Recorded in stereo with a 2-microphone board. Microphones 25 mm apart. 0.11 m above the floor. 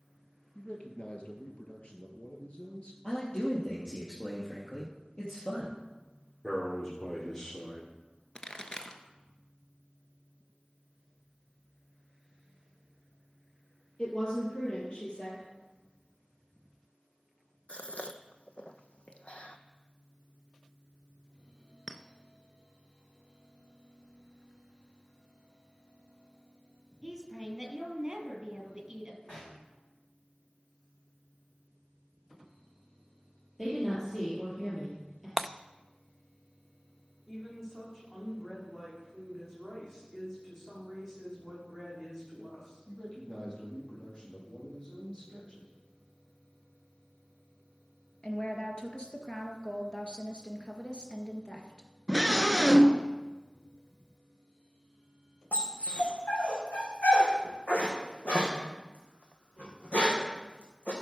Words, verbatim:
He recognized a reproduction of one of his own. I like doing things, he explained frankly. It's fun. Carol was by his side. It wasn't prudent, she said. He's praying that you'll never be able to eat it. They did not see or hear me. Even such unbread-like food as rice is to some races what bread is to us. He recognized a reproduction of one of his own sketches. And where thou tookest the crown of gold, thou sinnest in covetous and in theft.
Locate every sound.
0.6 s a man speaking: 45° left (ahead or behind), 1.9 m
3.0 s a man speaking: 35° left (ahead or behind), 2.5 m
6.4 s a man speaking: 25° left (ahead or behind), 3.5 m
8.3 s a pop: 35° left (ahead or behind), 1.0 m
14.0 s a woman speaking: 35° left (ahead or behind), 3.5 m
17.7 s a gasp: 50° left (ahead or behind), 0.8 m
21.9 s a clink: 30° left (ahead or behind), 0.7 m
27.0 s a woman speaking: 25° right (ahead or behind), 2 m
29.3 s knocking: 35° left (ahead or behind), 6 m
33.6 s a woman speaking: 10° left (ahead or behind), 3 m
35.4 s breaking glass: 5° right (ahead or behind), 0.5 m
37.3 s a woman speaking: 10° left (ahead or behind), 6 m
42.9 s a man speaking: 20° left (ahead or behind), 5.5 m
48.2 s a woman speaking: 35° left (ahead or behind), 1.7 m
52.1 s a scream: 5° left (ahead or behind), 1.2 m
55.5 s a dog barking: 75° left (ahead or behind), 3 m